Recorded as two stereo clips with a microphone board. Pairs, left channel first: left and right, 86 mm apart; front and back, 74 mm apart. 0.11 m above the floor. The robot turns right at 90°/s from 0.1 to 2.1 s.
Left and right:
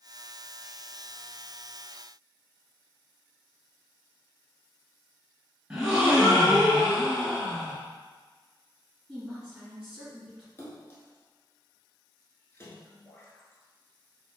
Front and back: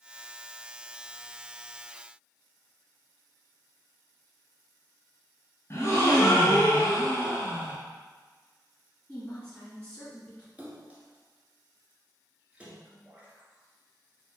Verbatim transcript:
He must, I am certain, be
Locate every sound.
5.7 s a gasp: 5° right, 1.0 m
9.1 s a woman speaking: 30° right, 1.6 m
10.6 s a splash: 125° left, 0.8 m